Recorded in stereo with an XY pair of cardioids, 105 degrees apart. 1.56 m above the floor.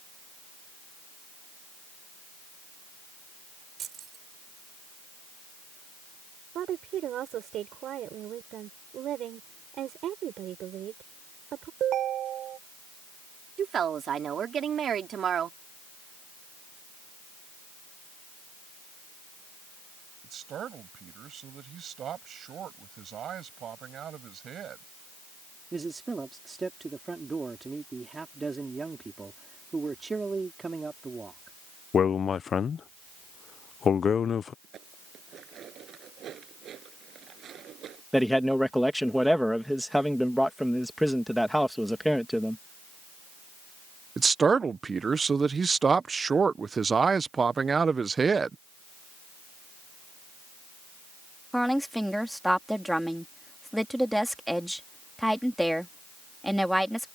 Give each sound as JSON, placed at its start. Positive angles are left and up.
{"t": 3.8, "sound": "keys jangling", "azimuth_deg": -55}
{"t": 6.5, "sound": "a woman speaking", "azimuth_deg": -70}
{"t": 11.8, "sound": "a ringtone", "azimuth_deg": -65}
{"t": 13.6, "sound": "a woman speaking", "azimuth_deg": -55}
{"t": 20.2, "sound": "a man speaking", "azimuth_deg": -55}
{"t": 25.7, "sound": "a man speaking", "azimuth_deg": -25}
{"t": 31.9, "sound": "a man speaking", "azimuth_deg": 45}
{"t": 34.6, "sound": "dishes clattering", "azimuth_deg": -60}
{"t": 38.1, "sound": "a man speaking", "azimuth_deg": 0}
{"t": 44.2, "sound": "a man speaking", "azimuth_deg": -30}
{"t": 51.5, "sound": "a woman speaking", "azimuth_deg": 0}